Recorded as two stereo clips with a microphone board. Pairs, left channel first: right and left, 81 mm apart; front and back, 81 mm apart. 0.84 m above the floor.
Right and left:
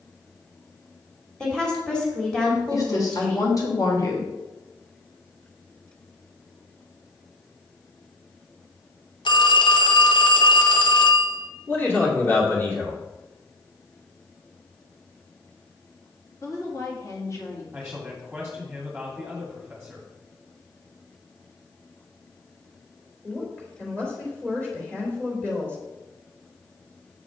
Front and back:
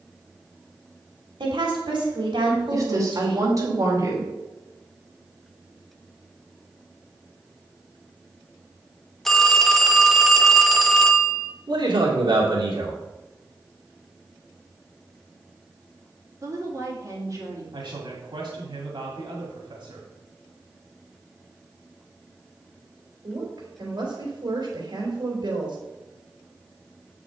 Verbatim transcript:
They passed briskly down Pulteney Eustace, I Street. want to warn you. What are you talking about, Benito? The little white hen journeyed. I shall then question him about the other professor. Look, and Leslie flourished a handful of bills.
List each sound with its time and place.
1.4 s a woman speaking: 170° right, 2.5 m
2.7 s a woman speaking: 135° right, 2.5 m
9.2 s a phone ringing: 85° right, 0.8 m
11.7 s a man speaking: 155° right, 2.5 m
16.4 s a woman speaking: 135° right, 2 m
17.7 s a man speaking: 175° left, 1.8 m
23.2 s a woman speaking: 160° right, 2.5 m